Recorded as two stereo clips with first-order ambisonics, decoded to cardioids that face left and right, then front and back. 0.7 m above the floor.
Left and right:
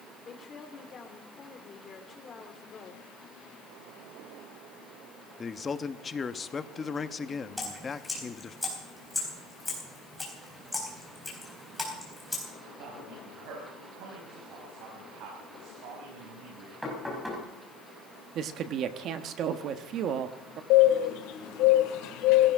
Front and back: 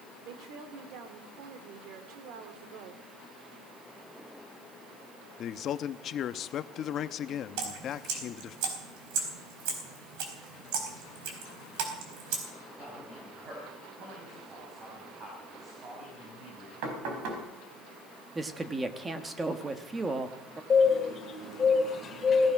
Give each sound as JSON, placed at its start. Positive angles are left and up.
{"t": 0.2, "sound": "a woman speaking", "azimuth_deg": 155, "distance_m": 2.5}
{"t": 5.4, "sound": "a man speaking", "azimuth_deg": 30, "distance_m": 0.7}
{"t": 7.6, "sound": "dripping", "azimuth_deg": 175, "distance_m": 4.5}
{"t": 12.8, "sound": "a man speaking", "azimuth_deg": -120, "distance_m": 5.5}
{"t": 16.8, "sound": "knocking", "azimuth_deg": -175, "distance_m": 4.5}
{"t": 18.4, "sound": "a woman speaking", "azimuth_deg": -110, "distance_m": 1.2}
{"t": 20.7, "sound": "a bird", "azimuth_deg": 70, "distance_m": 1.7}